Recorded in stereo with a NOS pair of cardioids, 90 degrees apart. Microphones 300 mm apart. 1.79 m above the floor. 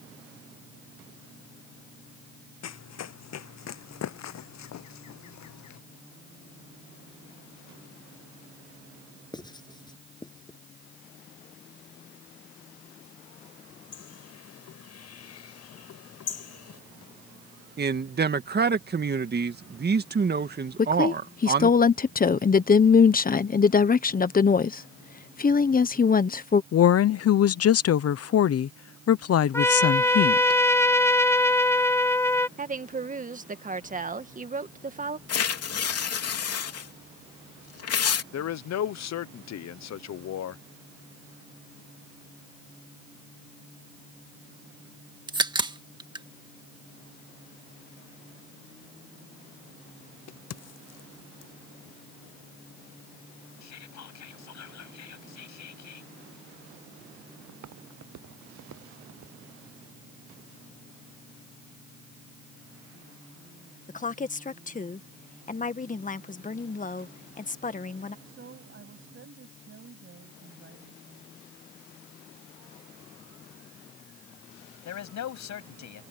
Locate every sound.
2.6 s running footsteps: 60° left; by 5.8 s 80° left
9.3 s writing: 15° left
13.9 s a bird: 55° left
17.8 s a man speaking: 35° right
20.8 s a woman speaking: 30° left
26.7 s a woman speaking: 50° left
29.5 s a trumpet: 10° left
32.6 s a woman speaking: 25° right
35.3 s tearing paper: 55° left
38.3 s a man speaking: 60° left
45.3 s a crack: 15° right
50.3 s a crack: 55° left
53.6 s whispering: 65° left
57.5 s footsteps: 65° right
63.9 s a woman speaking: 25° left
68.2 s a woman speaking: 40° right
74.8 s a man speaking: 65° left